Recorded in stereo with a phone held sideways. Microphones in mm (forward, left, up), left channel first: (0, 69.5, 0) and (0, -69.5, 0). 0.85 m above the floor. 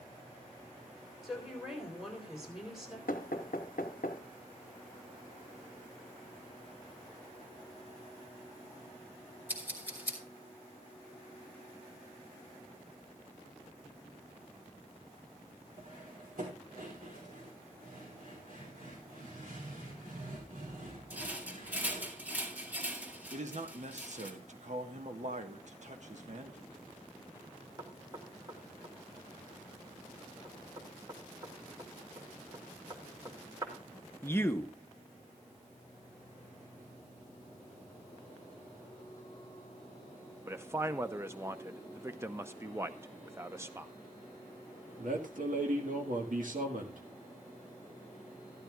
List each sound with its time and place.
1.2 s a woman speaking: centre (ahead or behind), 3.5 m
3.1 s knocking: 80° left, 0.9 m
9.5 s scissors: 15° right (ahead or behind), 2.5 m
15.8 s cutlery clinking: 85° right, 5.5 m
21.1 s a rattle: 10° right (ahead or behind), 2 m
23.3 s a man speaking: 55° right (ahead or behind), 1.3 m
27.8 s knocking: 25° right (ahead or behind), 2.5 m
34.2 s a man speaking: 15° left (ahead or behind), 0.8 m
40.5 s a man speaking: 20° right (ahead or behind), 0.7 m
45.0 s a man speaking: 70° right (ahead or behind), 1.7 m